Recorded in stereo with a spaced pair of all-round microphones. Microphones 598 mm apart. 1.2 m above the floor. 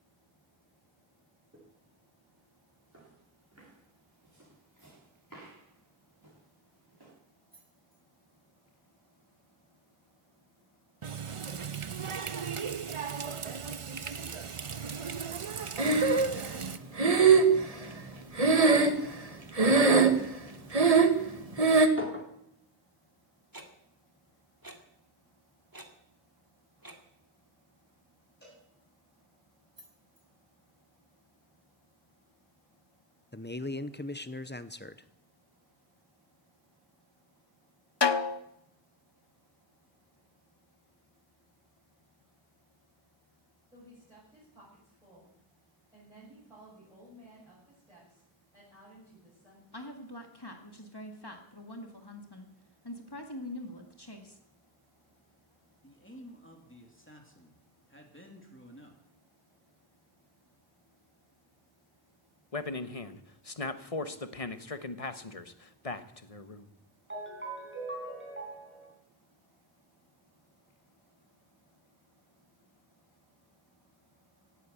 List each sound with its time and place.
1.5 s footsteps: 15° right (ahead or behind), 8.5 m; by 7.1 s 40° right (ahead or behind), 9 m
7.5 s keys jangling: 15° right (ahead or behind), 8 m
11.0 s a running tap: 55° right (ahead or behind), 0.7 m
15.8 s breathing: 80° right, 1.4 m
22.0 s a clink: 20° left (ahead or behind), 1.9 m
23.5 s ticking: 35° right (ahead or behind), 1.8 m
28.4 s a cowbell: 15° left (ahead or behind), 7.5 m
29.8 s keys jangling: 80° right, 2.5 m
33.3 s a man speaking: 20° left (ahead or behind), 0.7 m
38.0 s a snare drum: 45° left (ahead or behind), 0.8 m
43.7 s a woman speaking: 5° right (ahead or behind), 7.5 m
49.7 s a woman speaking: 40° left (ahead or behind), 1.9 m
55.8 s a man speaking: 20° left (ahead or behind), 2.5 m
62.5 s a man speaking: 70° left (ahead or behind), 1.2 m
67.1 s a ringtone: 20° right (ahead or behind), 4.5 m